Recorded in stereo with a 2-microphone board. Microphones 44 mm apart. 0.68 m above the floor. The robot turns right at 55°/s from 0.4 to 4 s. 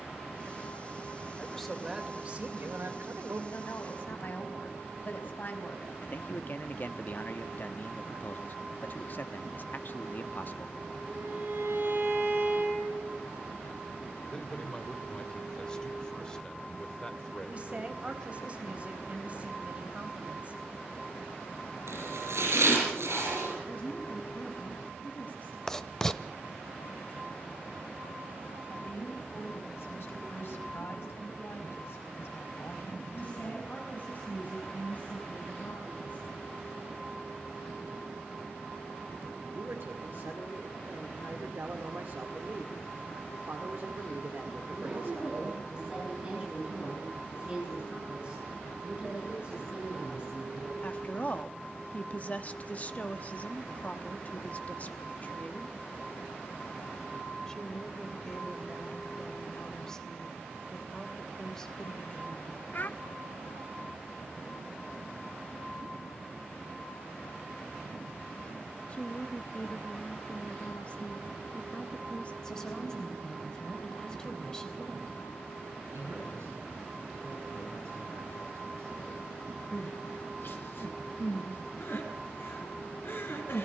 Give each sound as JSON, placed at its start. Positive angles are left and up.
{"t": 1.4, "sound": "a man speaking", "azimuth_deg": 155, "distance_m": 3.0}
{"t": 3.5, "sound": "a woman speaking", "side_deg": 70, "distance_m": 4.0}
{"t": 6.0, "sound": "a man speaking", "side_deg": 50, "distance_m": 1.0}
{"t": 11.0, "sound": "a violin", "side_deg": -60, "distance_m": 6.0}
{"t": 14.3, "sound": "a man speaking", "side_deg": 20, "distance_m": 2.0}
{"t": 17.5, "sound": "a woman speaking", "side_deg": -30, "distance_m": 3.5}
{"t": 21.9, "sound": "chopping", "side_deg": -85, "distance_m": 9.0}
{"t": 23.7, "sound": "a woman speaking", "side_deg": 40, "distance_m": 7.5}
{"t": 25.7, "sound": "writing", "side_deg": 15, "distance_m": 0.9}
{"t": 28.7, "sound": "a woman speaking", "side_deg": 70, "distance_m": 5.0}
{"t": 33.1, "sound": "a woman speaking", "side_deg": 40, "distance_m": 5.5}
{"t": 39.5, "sound": "a man speaking", "side_deg": -55, "distance_m": 2.0}
{"t": 44.7, "sound": "a woman speaking", "side_deg": -25, "distance_m": 8.0}
{"t": 50.8, "sound": "a woman speaking", "side_deg": 35, "distance_m": 1.1}
{"t": 57.5, "sound": "a woman speaking", "side_deg": 15, "distance_m": 2.5}
{"t": 62.7, "sound": "a child speaking", "side_deg": 45, "distance_m": 0.8}
{"t": 68.9, "sound": "a woman speaking", "side_deg": 30, "distance_m": 0.6}
{"t": 72.4, "sound": "a woman speaking", "side_deg": 15, "distance_m": 4.0}
{"t": 75.9, "sound": "a man speaking", "side_deg": -80, "distance_m": 8.5}
{"t": 79.7, "sound": "crying", "side_deg": 60, "distance_m": 4.0}